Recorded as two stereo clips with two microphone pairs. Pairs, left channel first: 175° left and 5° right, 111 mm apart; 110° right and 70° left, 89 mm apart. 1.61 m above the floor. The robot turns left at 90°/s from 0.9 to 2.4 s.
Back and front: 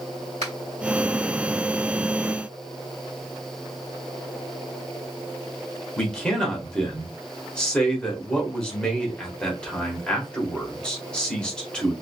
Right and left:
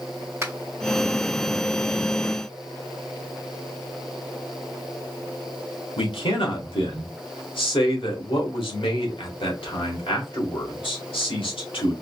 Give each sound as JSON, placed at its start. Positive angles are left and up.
{"t": 0.4, "sound": "a finger snap", "azimuth_deg": 5, "distance_m": 3.0}
{"t": 6.0, "sound": "a man speaking", "azimuth_deg": -105, "distance_m": 1.5}